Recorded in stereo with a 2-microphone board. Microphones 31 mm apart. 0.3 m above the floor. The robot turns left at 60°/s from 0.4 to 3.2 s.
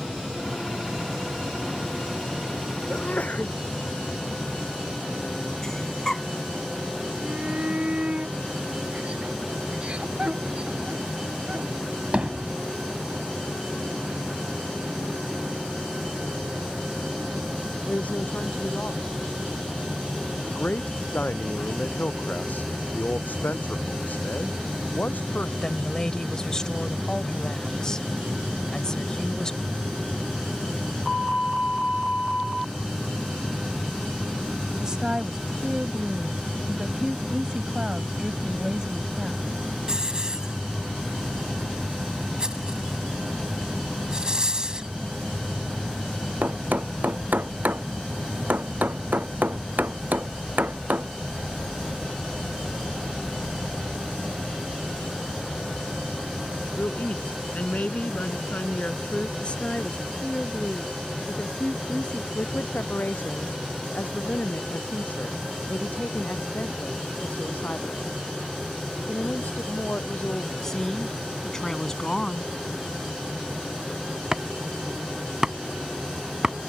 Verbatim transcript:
Great dining room at Hillcrest, the old Spencer homestead, once per... Then the lady was restored of all her lands, and Sir Hugh was... The sky was clear blue, with a few fleecy clouds drifting lazily past. And maybe by the time we are through, the sky was clear blue, with a few fleecy liquid preparations, as the liniment or tincture may be taken accidentally into a fiber. In an instant more, it was over. See, the trail is gone.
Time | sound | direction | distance
2.9 | a sneeze | 35° left (ahead or behind) | ?
5.6 | breathing | 15° left (ahead or behind) | ?
7.2 | a shout | 40° right (ahead or behind) | ?
12.1 | hammering | 40° right (ahead or behind) | ?
17.9 | a woman speaking | 65° left (ahead or behind) | ?
20.5 | a man speaking | 80° left | ?
25.6 | a woman speaking | 25° left (ahead or behind) | ?
34.8 | a woman speaking | 25° right (ahead or behind) | ?
39.9 | a hiss | 30° right (ahead or behind) | ?
46.4 | a thud | 75° right (ahead or behind) | ?
56.8 | a woman speaking | 60° left (ahead or behind) | ?
59.4 | a woman speaking | 40° left (ahead or behind) | ?
62.4 | a woman speaking | 80° left | ?
69.1 | a woman speaking | 70° left (ahead or behind) | ?
70.6 | a woman speaking | 15° left (ahead or behind) | ?
74.3 | chopping | 25° right (ahead or behind) | ?